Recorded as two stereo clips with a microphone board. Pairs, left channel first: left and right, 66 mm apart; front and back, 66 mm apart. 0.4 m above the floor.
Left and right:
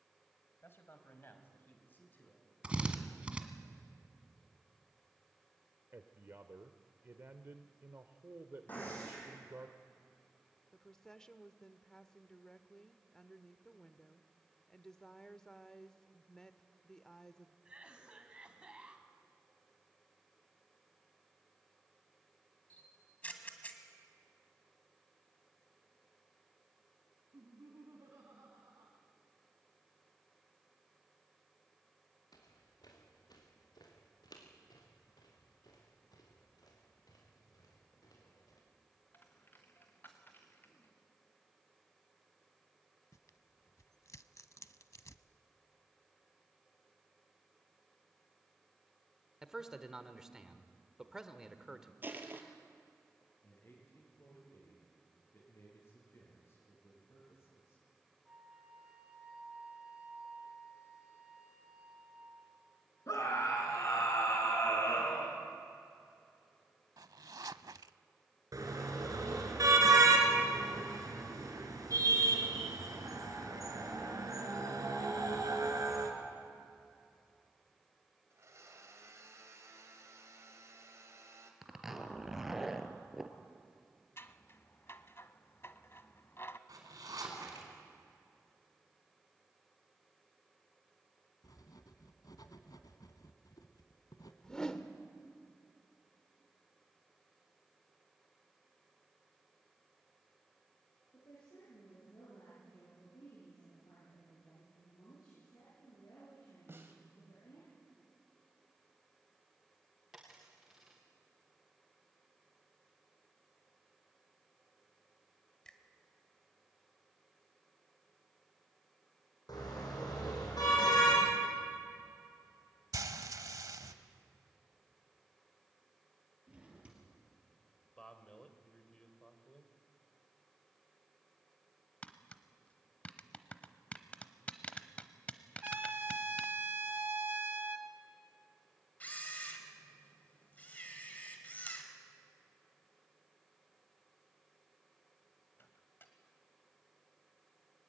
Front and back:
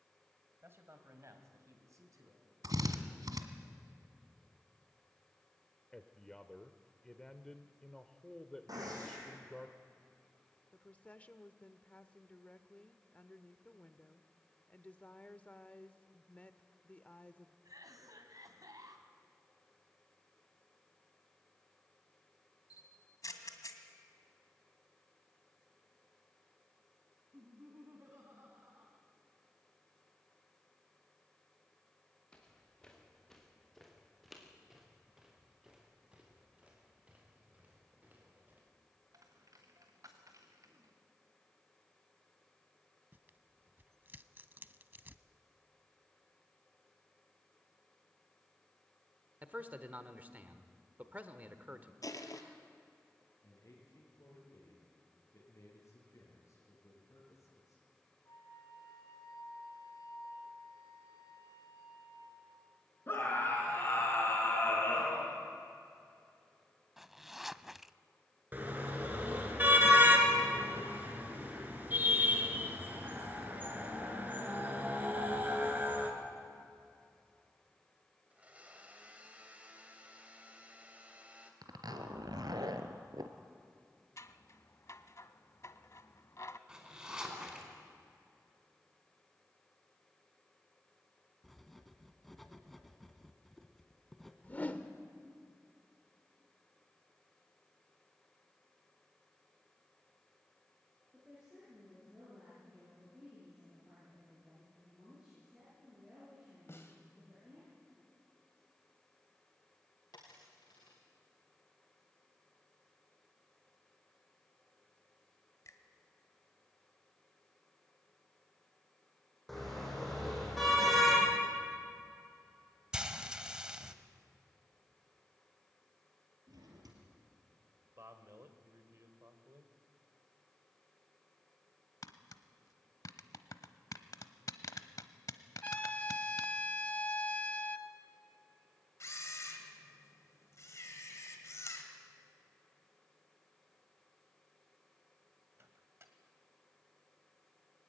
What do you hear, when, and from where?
0.6 s a man speaking: 135° left, 2.5 m; by 2.5 s 155° left, 4 m
2.6 s a drill: 160° right, 1.6 m
5.9 s a man speaking: 75° right, 0.9 m
8.7 s a gunshot: 155° left, 6.5 m
10.7 s a woman speaking: 25° left, 0.8 m
17.6 s a cough: 160° right, 2.5 m
22.7 s a camera shutter: 25° left, 2.0 m
27.3 s laughter: 130° right, 2.5 m
32.3 s footsteps: 75° left, 4 m; by 38.6 s 120° left, 6 m
39.1 s a dropped coin: 150° left, 3 m
43.1 s tearing paper: 125° left, 0.6 m
49.4 s a man speaking: 160° right, 1.2 m
52.0 s crushing: 30° right, 2 m
53.4 s a man speaking: 45° left, 7 m
58.2 s a flute: 10° right, 4.5 m
63.1 s a scream: 55° left, 6 m
67.0 s a zipper: 95° right, 0.5 m
68.5 s a car horn: 115° right, 3.5 m
78.3 s a blender: 115° right, 2.5 m
81.6 s a zipper: 175° right, 1.7 m
84.2 s scissors: 40° left, 0.7 m
86.7 s a zipper: 100° right, 4.5 m
91.4 s writing: 90° left, 1.2 m
94.4 s a whoosh: 25° left, 1.2 m
101.1 s a woman speaking: 110° left, 8.5 m
106.7 s a snare drum: 45° right, 2.5 m
110.1 s a dropped coin: 5° right, 7 m
115.7 s a finger snap: 15° left, 1.8 m
119.5 s a car horn: 90° left, 6.5 m
122.9 s frying: 105° right, 1.2 m
126.5 s a drawer: 160° right, 4 m
128.0 s a man speaking: 160° left, 1.9 m
132.0 s tapping: 20° left, 0.9 m
135.6 s a trumpet: 55° right, 1.1 m
139.0 s a camera shutter: 30° left, 2.5 m
145.6 s a microwave: 140° left, 1.8 m